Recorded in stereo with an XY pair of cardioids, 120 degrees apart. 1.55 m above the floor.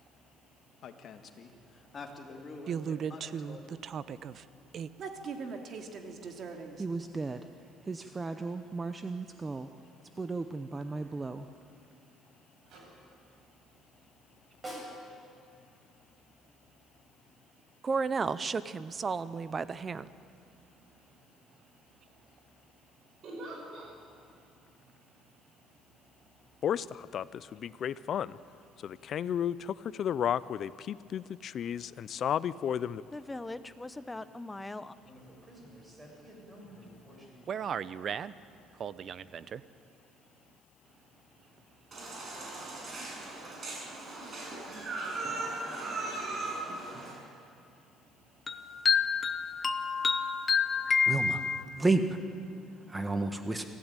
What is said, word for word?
I can't speak. After the ruin, he alluded to the topic of ache. Let's give him a taste of his deservings. He was dead, his fragile Martian skull split open by my blow. Coronel shook him solemnly by the hand. Horsta thought this would be great fun, so the kangaroo took her to the rock where they peeped through the trees and saw before them the... The village was about a mile... Where are you, Rad? Called the young inventor. Wilma, leap! I almost whispered.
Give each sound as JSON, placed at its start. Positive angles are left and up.
{"t": 0.8, "sound": "a woman speaking", "azimuth_deg": 60, "distance_m": 1.6}
{"t": 2.7, "sound": "a woman speaking", "azimuth_deg": -50, "distance_m": 0.8}
{"t": 5.0, "sound": "a woman speaking", "azimuth_deg": -50, "distance_m": 3.0}
{"t": 6.8, "sound": "a woman speaking", "azimuth_deg": -20, "distance_m": 0.8}
{"t": 12.7, "sound": "a microwave", "azimuth_deg": -65, "distance_m": 9.0}
{"t": 14.6, "sound": "a snare drum", "azimuth_deg": -25, "distance_m": 8.0}
{"t": 17.8, "sound": "a woman speaking", "azimuth_deg": -30, "distance_m": 0.8}
{"t": 23.2, "sound": "a giggle", "azimuth_deg": -50, "distance_m": 7.5}
{"t": 26.6, "sound": "a man speaking", "azimuth_deg": 50, "distance_m": 0.6}
{"t": 33.1, "sound": "a woman speaking", "azimuth_deg": 10, "distance_m": 0.9}
{"t": 35.0, "sound": "a man speaking", "azimuth_deg": -15, "distance_m": 7.5}
{"t": 37.5, "sound": "a man speaking", "azimuth_deg": -45, "distance_m": 0.7}
{"t": 41.9, "sound": "a baby crying", "azimuth_deg": -40, "distance_m": 7.0}
{"t": 48.5, "sound": "a chime", "azimuth_deg": 30, "distance_m": 1.0}
{"t": 51.1, "sound": "a man speaking", "azimuth_deg": -15, "distance_m": 1.6}